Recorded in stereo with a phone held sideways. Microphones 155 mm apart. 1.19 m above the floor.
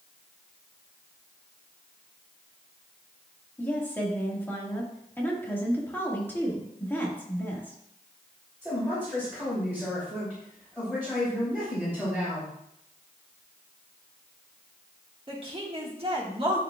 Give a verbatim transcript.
Yes, said Van, flying up, and I'm cousin to Polly, too. That's best. Some monstrous calumnies are afloat, of which I have known nothing until now. The king is dead long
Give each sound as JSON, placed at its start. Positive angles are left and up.
{"t": 3.6, "sound": "a woman speaking", "side_deg": 15, "distance_m": 1.9}
{"t": 8.6, "sound": "a man speaking", "side_deg": 5, "distance_m": 4.0}
{"t": 15.3, "sound": "a woman speaking", "side_deg": -35, "distance_m": 1.9}